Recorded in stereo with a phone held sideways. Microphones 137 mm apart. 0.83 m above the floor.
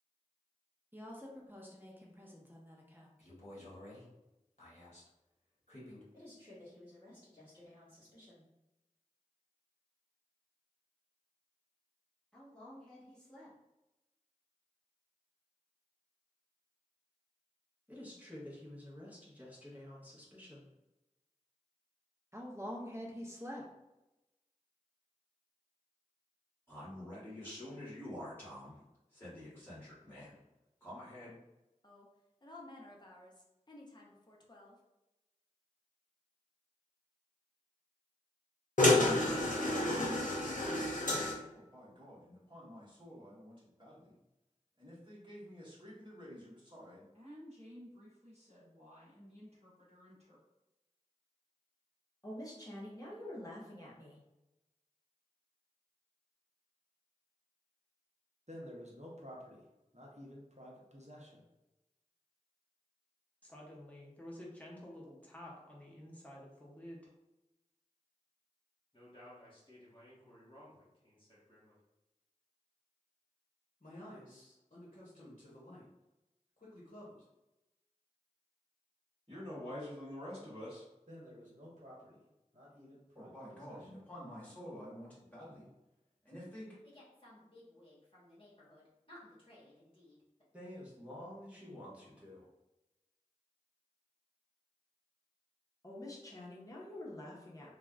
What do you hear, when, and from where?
0.9 s a woman speaking: 15° right (ahead or behind), 0.5 m
3.2 s a man speaking: 55° left (ahead or behind), 1.3 m
6.1 s a woman speaking: 35° left (ahead or behind), 2.0 m
12.3 s a woman speaking: 5° left (ahead or behind), 1.1 m
17.9 s a woman speaking: 10° right (ahead or behind), 0.8 m
22.3 s a woman speaking: 20° right (ahead or behind), 0.5 m
26.7 s a man speaking: 15° left (ahead or behind), 1.8 m
31.8 s a woman speaking: 35° left (ahead or behind), 0.5 m
38.8 s a drill: 70° left (ahead or behind), 0.6 m
41.5 s a man speaking: 35° right (ahead or behind), 1.0 m
47.1 s a woman speaking: 50° right (ahead or behind), 1.2 m
52.2 s a woman speaking: 25° left (ahead or behind), 0.8 m
58.5 s a man speaking: 55° right (ahead or behind), 0.6 m
63.4 s a woman speaking: 10° left (ahead or behind), 0.6 m
68.9 s a man speaking: 40° left (ahead or behind), 1.2 m
73.8 s a man speaking: 55° left (ahead or behind), 0.9 m
79.3 s a man speaking: 35° right (ahead or behind), 1.2 m
81.1 s a man speaking: 65° right (ahead or behind), 1.0 m
83.2 s a man speaking: 10° left (ahead or behind), 1.1 m
86.8 s a woman speaking: 45° left (ahead or behind), 1.2 m
90.5 s a man speaking: 10° right (ahead or behind), 1.0 m
95.8 s a woman speaking: 25° left (ahead or behind), 0.6 m